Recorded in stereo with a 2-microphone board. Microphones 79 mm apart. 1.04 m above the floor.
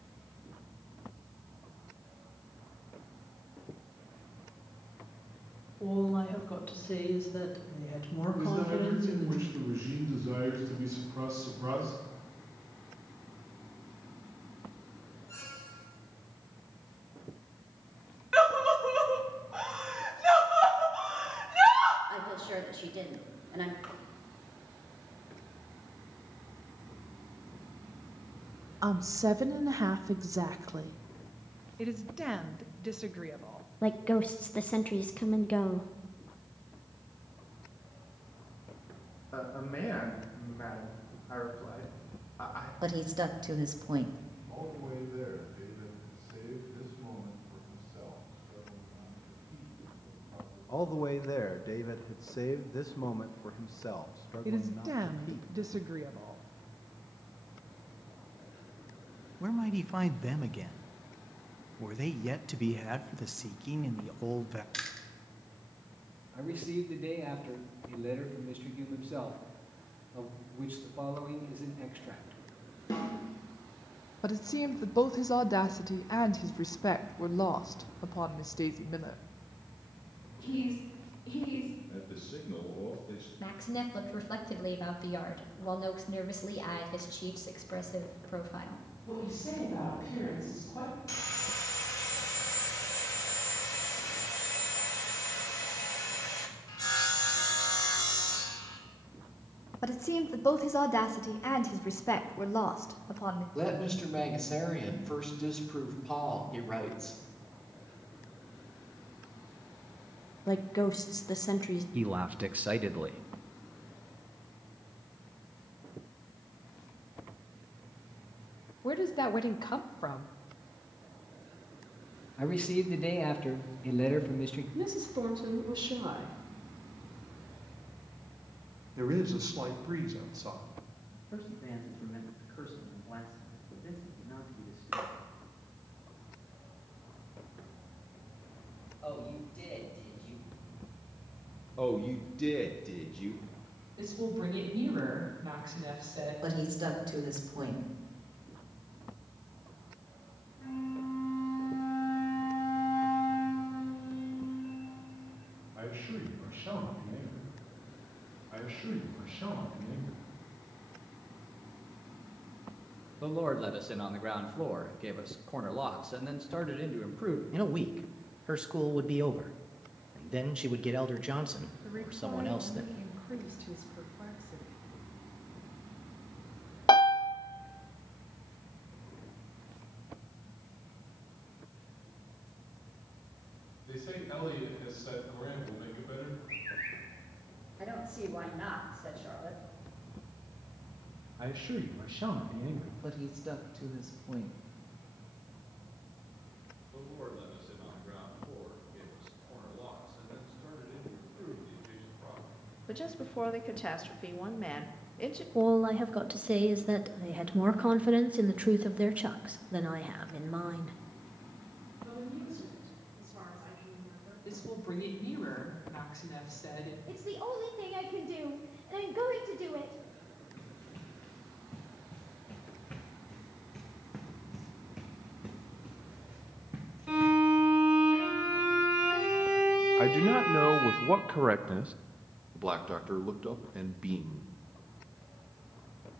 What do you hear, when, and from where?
5.8 s a woman speaking: 5° left (ahead or behind), 3 m; by 9.4 s 80° left, 2.5 m
8.4 s a man speaking: 45° right (ahead or behind), 3 m
15.3 s a squeak: 40° left (ahead or behind), 1.9 m
18.3 s a scream: 10° right (ahead or behind), 1.3 m
22.1 s a woman speaking: 75° right (ahead or behind), 2.5 m
23.8 s a splash: 15° right (ahead or behind), 3 m
28.8 s a woman speaking: 45° right (ahead or behind), 0.6 m
31.8 s a woman speaking: 5° right (ahead or behind), 0.7 m
33.8 s a woman speaking: 15° left (ahead or behind), 0.5 m
39.3 s a man speaking: 35° left (ahead or behind), 1.8 m
42.8 s a woman speaking: 60° right (ahead or behind), 1.2 m
44.5 s a man speaking: 50° right (ahead or behind), 6 m
50.7 s a man speaking: 45° left (ahead or behind), 0.8 m
54.5 s a woman speaking: 45° right (ahead or behind), 0.5 m
59.4 s a man speaking: centre (ahead or behind), 0.5 m
64.7 s chewing: 10° left (ahead or behind), 1.3 m
66.3 s a man speaking: 20° right (ahead or behind), 1.8 m
72.9 s a snare drum: 60° left (ahead or behind), 5.5 m
74.2 s a woman speaking: 50° left (ahead or behind), 0.5 m
80.4 s a woman speaking: 80° left, 4 m
81.9 s a man speaking: 65° left (ahead or behind), 1.9 m
83.4 s a woman speaking: 50° left (ahead or behind), 1.8 m
89.1 s a woman speaking: 45° left (ahead or behind), 8.5 m
91.1 s sawing: 45° left (ahead or behind), 1.3 m
96.7 s sawing: 60° left (ahead or behind), 2 m
99.8 s a woman speaking: 35° left (ahead or behind), 0.9 m
103.5 s a woman speaking: 5° left (ahead or behind), 3 m
110.5 s a woman speaking: 50° left (ahead or behind), 0.8 m
111.9 s a man speaking: 20° right (ahead or behind), 0.5 m
118.8 s a woman speaking: 65° left (ahead or behind), 0.8 m
122.4 s a man speaking: 15° left (ahead or behind), 1.1 m
124.8 s a woman speaking: 70° right (ahead or behind), 1.7 m
129.0 s a man speaking: 50° right (ahead or behind), 1.7 m
131.3 s a man speaking: 40° left (ahead or behind), 2.5 m
134.9 s a splash: 25° right (ahead or behind), 2 m
139.0 s a man speaking: 15° left (ahead or behind), 5 m
141.8 s a man speaking: 10° left (ahead or behind), 0.9 m
144.0 s a woman speaking: 80° right, 5.5 m
146.4 s a woman speaking: 75° right (ahead or behind), 3 m
150.6 s a flute: 50° left (ahead or behind), 4 m
155.8 s a man speaking: 35° right (ahead or behind), 6.5 m
158.5 s a man speaking: 15° right (ahead or behind), 6 m
163.2 s a man speaking: 10° right (ahead or behind), 1.1 m
167.5 s a man speaking: 15° right (ahead or behind), 1.0 m
171.8 s a woman speaking: 25° right (ahead or behind), 1.6 m
176.9 s a piano: 70° left (ahead or behind), 0.5 m
183.9 s a man speaking: 70° left (ahead or behind), 5 m
186.5 s a bird: 65° left (ahead or behind), 2.5 m
187.8 s a woman speaking: 20° right (ahead or behind), 2.5 m
191.4 s a man speaking: 65° right (ahead or behind), 1.2 m
193.0 s a woman speaking: 15° right (ahead or behind), 0.9 m
196.9 s a man speaking: 15° right (ahead or behind), 6.5 m
202.9 s a woman speaking: 15° left (ahead or behind), 1.1 m
205.6 s a woman speaking: 20° right (ahead or behind), 0.8 m
212.0 s a woman speaking: 45° right (ahead or behind), 3.5 m
214.4 s a woman speaking: 50° left (ahead or behind), 2.5 m
217.1 s a woman speaking: 40° right (ahead or behind), 1.0 m
220.6 s running footsteps: 40° left (ahead or behind), 3.5 m; by 228.1 s 45° right (ahead or behind), 3 m
227.1 s a violin: 20° right (ahead or behind), 5.5 m
230.0 s a man speaking: 15° right (ahead or behind), 0.5 m
232.6 s a man speaking: 15° right (ahead or behind), 0.9 m